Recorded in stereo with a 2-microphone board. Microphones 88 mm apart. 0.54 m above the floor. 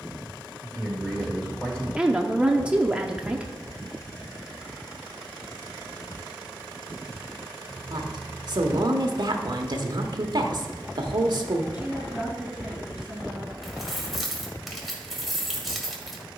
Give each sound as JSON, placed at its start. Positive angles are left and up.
{"t": 0.6, "sound": "a man speaking", "side_deg": 10, "distance_m": 2.5}
{"t": 2.0, "sound": "a woman speaking", "side_deg": -10, "distance_m": 0.6}
{"t": 7.9, "sound": "a woman speaking", "side_deg": -55, "distance_m": 1.2}
{"t": 11.7, "sound": "a woman speaking", "side_deg": -15, "distance_m": 3.0}
{"t": 13.6, "sound": "keys jangling", "side_deg": 0, "distance_m": 1.9}